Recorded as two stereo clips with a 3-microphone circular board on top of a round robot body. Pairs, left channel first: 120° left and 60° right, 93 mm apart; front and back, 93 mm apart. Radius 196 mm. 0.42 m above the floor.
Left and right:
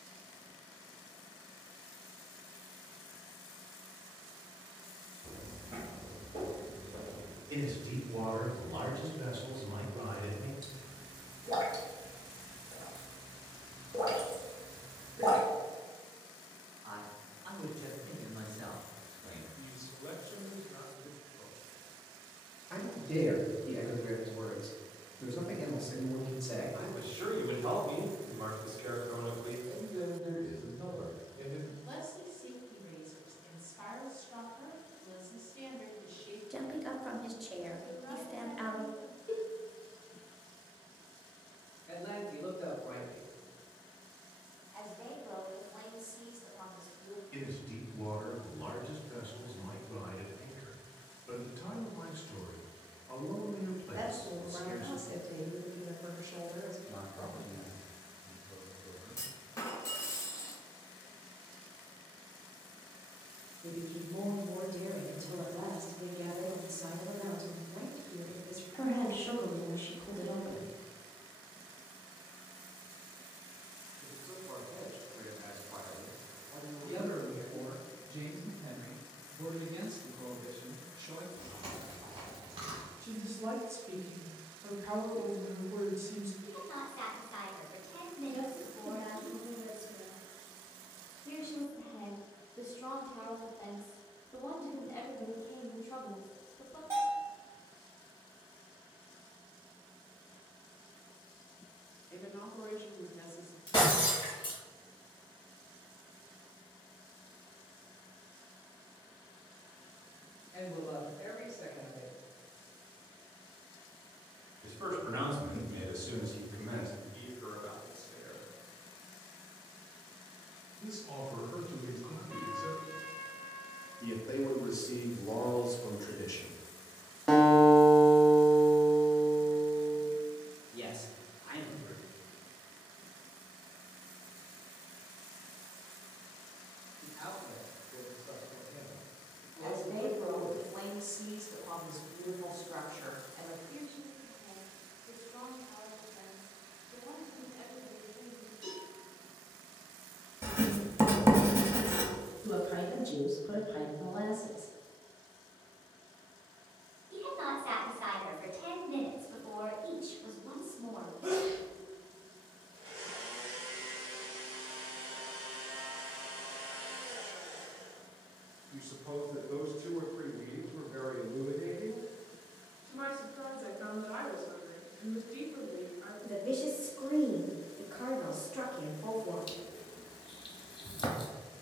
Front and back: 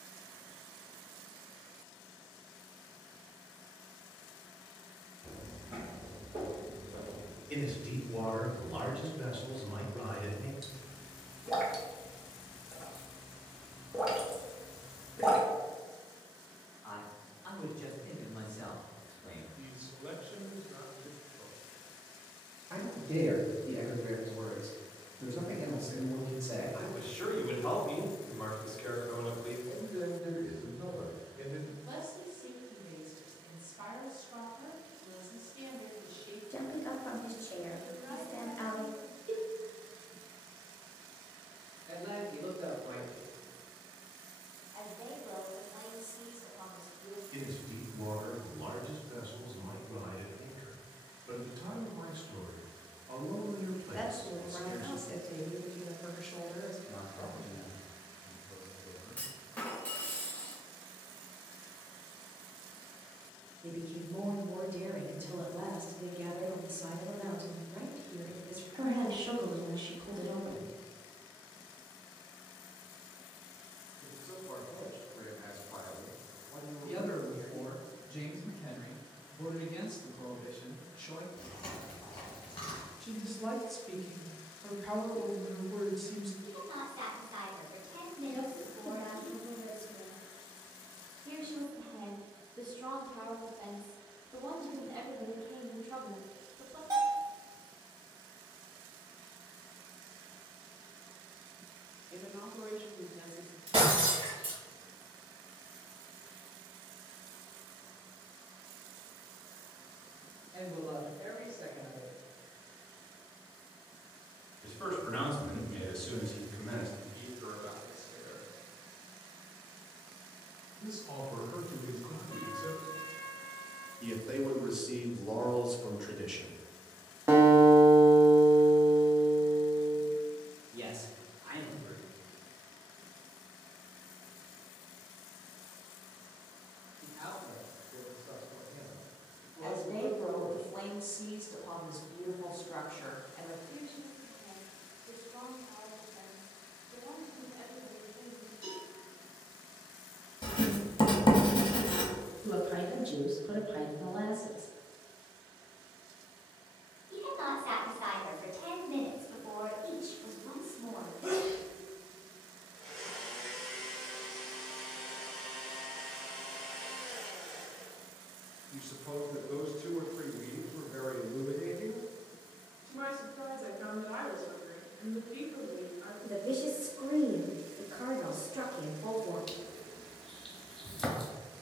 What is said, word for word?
In its deep water, the largest vessels might ride at me. I, I was just thinking myself, explained. The selection is not difficult. I don't dare, he echoed Draven's words. There's nothing else anyone can say. I was sure you would help me, remarked the Scarecrow quickly. And then there is another. Leslie safety razors and spiral stropper, Leslie Standard is shaped. Jumping up from his chair, he stepped out. At length, he looked up brightly. As they broke, the flames seized upon his beautiful. In its deep water, the largest vessels might ride at anchor. But at the time of my story, a lonelier place. That's what Brian House said to you, looking up her shoulder as not properly now. They became more and more daring until at last they gathered on the side of a mountain right here in this. Her hand shook a little as she pulled it open. It's so far-fetched, Graham asked quietly. The other of the four, James McHenry, voted against the prohibition, showing. She disliked speaking. Her power over her words seems. He did not satisfy her for ten minutes before not even listening. Here she was ahead, the strong tower of defense, the one to whom everybody came in trouble. If an operation was necessary. And we'll love every second of it. His first pronouncement, made as soon as he commenced, gave her about the stare. This offer Hercules gladly accepted. If they would receive laurels from tradition. Yes, I am free. The outlet for the subsequent hymn. As they broke, the flames seized upon this beautiful structure, and the fusion the strong power of defense, the one who everybody to a pint of juice, put a pint of molasses. He had not sat beside her for ten minutes before each was once more. You suppose that those two or three readings were very illuminating? To my surprise, I found that I was hungry, and the deeper reading, with a vicious scream, the cardinal struck him full force.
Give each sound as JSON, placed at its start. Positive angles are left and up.
{"t": 5.2, "sound": "footsteps", "azimuth_deg": -110, "distance_m": 1.4}
{"t": 7.5, "sound": "a man speaking", "azimuth_deg": -105, "distance_m": 1.4}
{"t": 10.6, "sound": "a pop", "azimuth_deg": -95, "distance_m": 1.1}
{"t": 16.8, "sound": "a man speaking", "azimuth_deg": -65, "distance_m": 1.5}
{"t": 19.6, "sound": "a man speaking", "azimuth_deg": 120, "distance_m": 0.9}
{"t": 22.7, "sound": "a man speaking", "azimuth_deg": -150, "distance_m": 1.3}
{"t": 26.7, "sound": "a man speaking", "azimuth_deg": -80, "distance_m": 1.3}
{"t": 29.6, "sound": "a man speaking", "azimuth_deg": -115, "distance_m": 1.4}
{"t": 31.8, "sound": "a woman speaking", "azimuth_deg": -170, "distance_m": 1.6}
{"t": 36.5, "sound": "a woman speaking", "azimuth_deg": 25, "distance_m": 0.8}
{"t": 37.8, "sound": "a woman speaking", "azimuth_deg": 100, "distance_m": 1.1}
{"t": 39.3, "sound": "a cowbell", "azimuth_deg": 175, "distance_m": 0.6}
{"t": 41.9, "sound": "a man speaking", "azimuth_deg": 175, "distance_m": 1.9}
{"t": 44.7, "sound": "a woman speaking", "azimuth_deg": -140, "distance_m": 2.0}
{"t": 47.3, "sound": "a man speaking", "azimuth_deg": 180, "distance_m": 1.4}
{"t": 53.9, "sound": "a woman speaking", "azimuth_deg": -80, "distance_m": 0.9}
{"t": 56.9, "sound": "a man speaking", "azimuth_deg": 60, "distance_m": 1.1}
{"t": 59.2, "sound": "a clunk", "azimuth_deg": 70, "distance_m": 0.7}
{"t": 63.6, "sound": "a woman speaking", "azimuth_deg": -115, "distance_m": 1.2}
{"t": 68.7, "sound": "a woman speaking", "azimuth_deg": 170, "distance_m": 0.9}
{"t": 74.0, "sound": "a man speaking", "azimuth_deg": -5, "distance_m": 1.1}
{"t": 76.8, "sound": "a man speaking", "azimuth_deg": -60, "distance_m": 1.2}
{"t": 81.3, "sound": "chewing", "azimuth_deg": -40, "distance_m": 0.5}
{"t": 83.0, "sound": "a woman speaking", "azimuth_deg": -90, "distance_m": 0.9}
{"t": 86.4, "sound": "a woman speaking", "azimuth_deg": 160, "distance_m": 1.5}
{"t": 88.3, "sound": "a woman speaking", "azimuth_deg": -70, "distance_m": 1.8}
{"t": 91.2, "sound": "a woman speaking", "azimuth_deg": 165, "distance_m": 1.6}
{"t": 96.9, "sound": "a bell", "azimuth_deg": -125, "distance_m": 0.7}
{"t": 102.1, "sound": "a woman speaking", "azimuth_deg": 125, "distance_m": 0.7}
{"t": 103.7, "sound": "breaking glass", "azimuth_deg": 165, "distance_m": 1.8}
{"t": 110.5, "sound": "a woman speaking", "azimuth_deg": 175, "distance_m": 1.8}
{"t": 114.6, "sound": "a man speaking", "azimuth_deg": -80, "distance_m": 1.7}
{"t": 117.0, "sound": "a man speaking", "azimuth_deg": -170, "distance_m": 1.9}
{"t": 120.8, "sound": "a man speaking", "azimuth_deg": -145, "distance_m": 1.3}
{"t": 122.3, "sound": "a trumpet", "azimuth_deg": 20, "distance_m": 0.9}
{"t": 124.0, "sound": "a man speaking", "azimuth_deg": 95, "distance_m": 0.8}
{"t": 127.3, "sound": "a guitar", "azimuth_deg": -160, "distance_m": 0.9}
{"t": 130.7, "sound": "a man speaking", "azimuth_deg": 135, "distance_m": 1.2}
{"t": 137.0, "sound": "a man speaking", "azimuth_deg": 155, "distance_m": 1.7}
{"t": 139.6, "sound": "a woman speaking", "azimuth_deg": -45, "distance_m": 1.4}
{"t": 143.7, "sound": "a woman speaking", "azimuth_deg": 175, "distance_m": 1.7}
{"t": 148.6, "sound": "a cowbell", "azimuth_deg": -145, "distance_m": 1.6}
{"t": 150.4, "sound": "writing", "azimuth_deg": 0, "distance_m": 0.7}
{"t": 152.4, "sound": "a woman speaking", "azimuth_deg": 120, "distance_m": 1.4}
{"t": 157.1, "sound": "a woman speaking", "azimuth_deg": -125, "distance_m": 1.7}
{"t": 161.2, "sound": "a sneeze", "azimuth_deg": -120, "distance_m": 0.8}
{"t": 162.7, "sound": "a blender", "azimuth_deg": -80, "distance_m": 1.0}
{"t": 168.7, "sound": "a man speaking", "azimuth_deg": -75, "distance_m": 0.8}
{"t": 172.8, "sound": "a woman speaking", "azimuth_deg": -130, "distance_m": 1.7}
{"t": 176.2, "sound": "a woman speaking", "azimuth_deg": -160, "distance_m": 2.0}
{"t": 179.5, "sound": "crushing", "azimuth_deg": 85, "distance_m": 0.7}